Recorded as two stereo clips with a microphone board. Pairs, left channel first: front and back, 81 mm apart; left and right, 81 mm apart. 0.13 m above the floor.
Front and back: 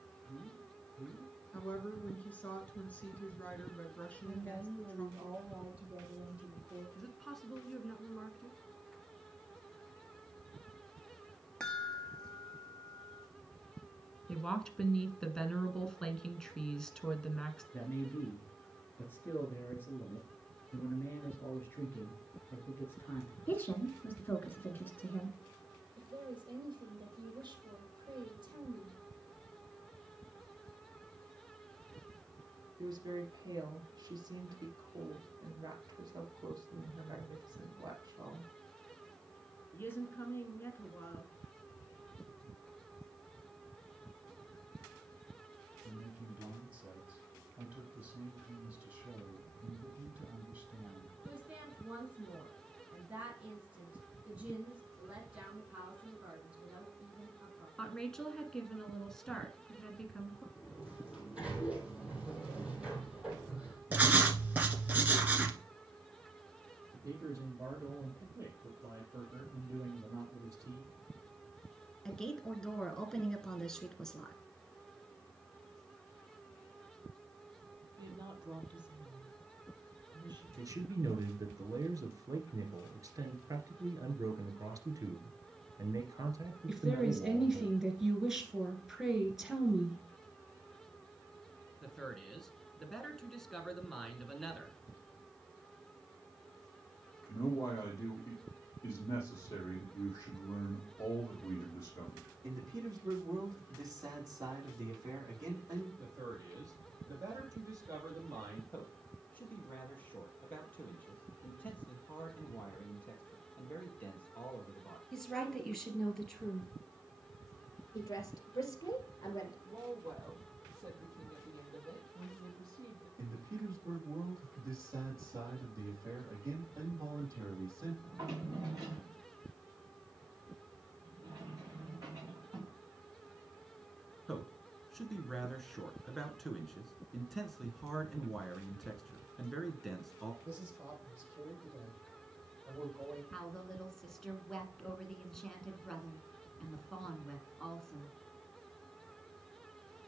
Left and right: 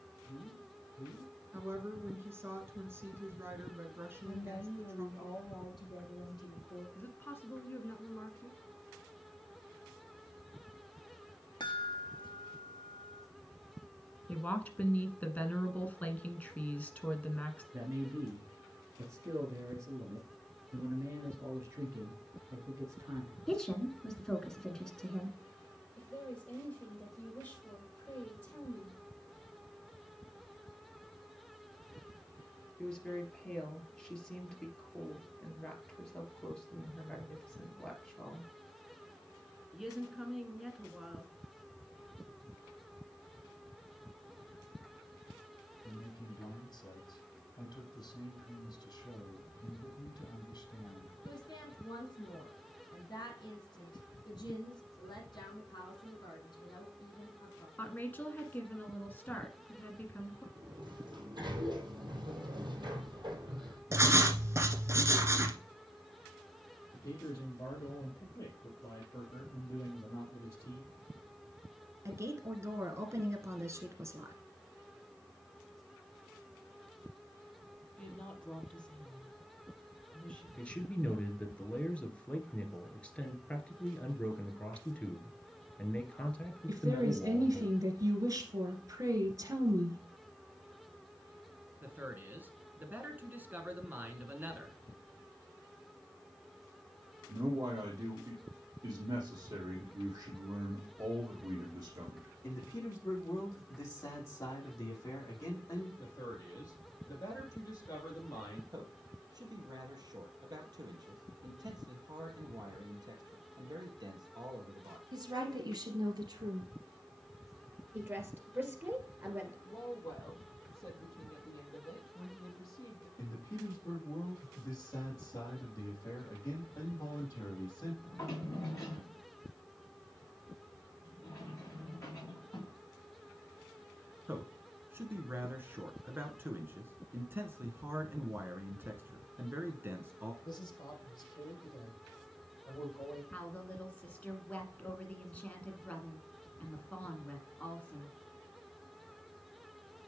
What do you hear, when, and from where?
0.2 s a man speaking: 90° left, 2.5 m
1.5 s a woman speaking: 55° right, 1.4 m
4.2 s a woman speaking: 110° left, 4.5 m
7.0 s a woman speaking: 80° left, 1.2 m
11.6 s a chime: 80° left, 1.0 m
14.3 s a woman speaking: 65° left, 1.0 m
17.7 s a man speaking: 55° right, 2 m
23.5 s a woman speaking: 15° left, 1.4 m
26.0 s a woman speaking: 155° left, 3.5 m
32.8 s a woman speaking: 165° left, 2.5 m
39.7 s a woman speaking: 10° right, 1.3 m
45.8 s a man speaking: 120° left, 5 m
51.2 s a woman speaking: 115° left, 5 m
57.8 s a woman speaking: 75° left, 1.4 m
60.5 s a sliding door: 100° right, 2.5 m
63.9 s writing: 125° right, 1.3 m
66.9 s a man speaking: 135° left, 5 m
72.0 s a woman speaking: 75° right, 1.3 m
78.0 s a woman speaking: 165° left, 3 m
80.6 s a man speaking: 160° left, 1.6 m
86.7 s a woman speaking: 95° right, 2 m
91.8 s a man speaking: 80° right, 1.3 m
97.2 s a man speaking: 50° right, 2.5 m
102.4 s a man speaking: 140° left, 4.5 m
106.0 s a man speaking: 135° left, 4.5 m
108.7 s a man speaking: 65° right, 2.5 m
115.1 s a woman speaking: 85° right, 2.5 m
117.9 s a woman speaking: 30° right, 2 m
119.7 s a woman speaking: 140° left, 4 m
123.2 s a man speaking: 135° left, 4 m
128.0 s a drawer: 140° left, 4.5 m
134.3 s a man speaking: 85° right, 1.1 m
140.4 s a man speaking: 120° left, 5 m
143.3 s a woman speaking: 70° left, 1.7 m